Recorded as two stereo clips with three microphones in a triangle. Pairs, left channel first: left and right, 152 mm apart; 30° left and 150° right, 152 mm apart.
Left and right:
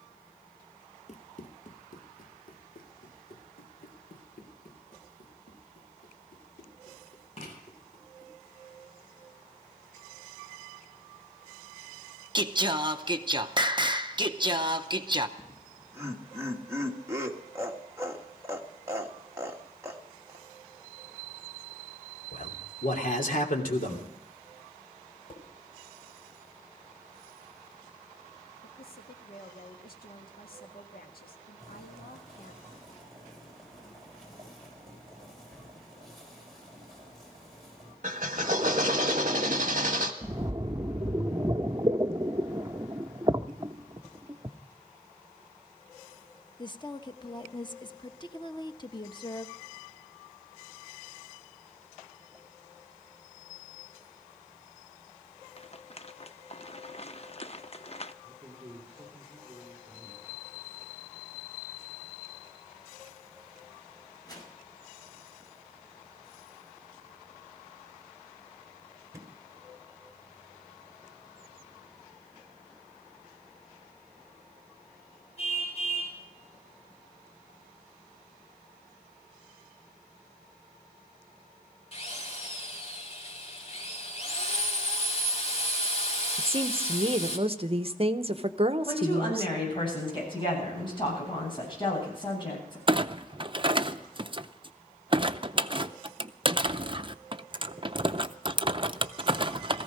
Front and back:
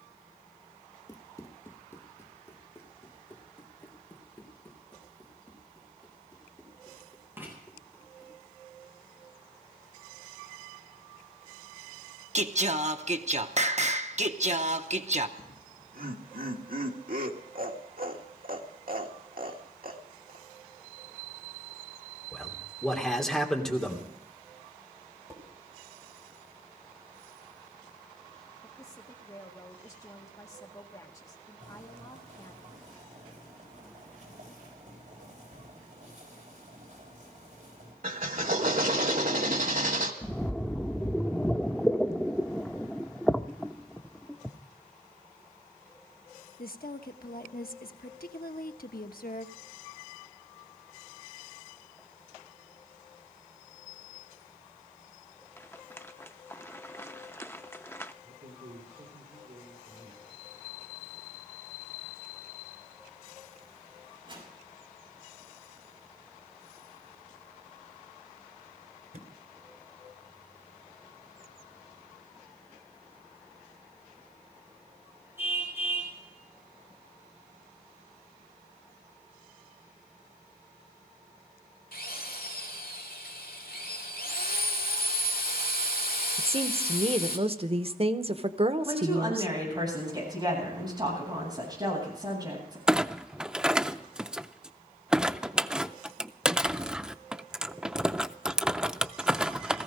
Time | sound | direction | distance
1.1 | running footsteps | 90° left | 1.5 m
7.4 | writing | 135° left | 9.5 m
12.3 | singing | 140° right | 0.8 m
15.4 | laughter | 160° right | 1.9 m
22.3 | a man speaking | 115° left | 3 m
25.3 | dishes clattering | 140° left | 3.5 m
28.6 | a woman speaking | 95° left | 1.5 m
31.6 | boiling | straight behind | 5.5 m
38.0 | a drill | 125° right | 1.3 m
40.2 | a splash | 55° right | 0.6 m
46.6 | a woman speaking | 30° left | 1.0 m
55.6 | a rattle | 95° left | 0.6 m
58.2 | a man speaking | 170° right | 3.5 m
64.2 | a whoosh | 155° left | 5.5 m
69.1 | a thud | 160° right | 2.5 m
75.4 | a car horn | 135° left | 7 m
81.9 | a drill | 45° left | 1.9 m
86.4 | a woman speaking | 120° right | 0.9 m
88.8 | a woman speaking | 145° left | 9 m
92.9 | a clunk | 70° right | 0.5 m